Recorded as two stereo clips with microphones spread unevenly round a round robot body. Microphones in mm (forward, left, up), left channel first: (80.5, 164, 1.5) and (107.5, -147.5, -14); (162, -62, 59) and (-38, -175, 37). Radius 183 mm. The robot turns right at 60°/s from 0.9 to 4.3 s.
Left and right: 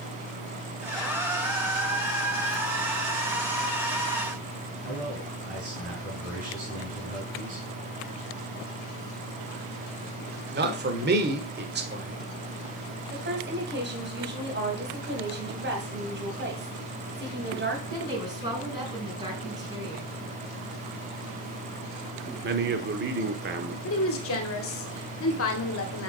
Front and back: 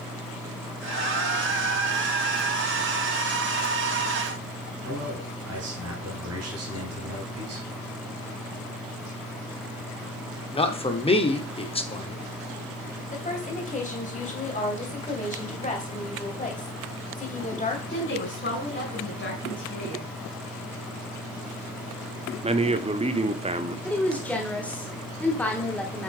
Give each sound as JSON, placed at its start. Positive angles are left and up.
{"t": 4.8, "sound": "a man speaking", "azimuth_deg": -155, "distance_m": 3.5}
{"t": 10.5, "sound": "a man speaking", "azimuth_deg": -35, "distance_m": 1.4}
{"t": 13.1, "sound": "a woman speaking", "azimuth_deg": -30, "distance_m": 2.5}
{"t": 17.9, "sound": "a woman speaking", "azimuth_deg": -10, "distance_m": 4.5}
{"t": 22.4, "sound": "a man speaking", "azimuth_deg": -115, "distance_m": 0.9}
{"t": 23.9, "sound": "a woman speaking", "azimuth_deg": 120, "distance_m": 1.1}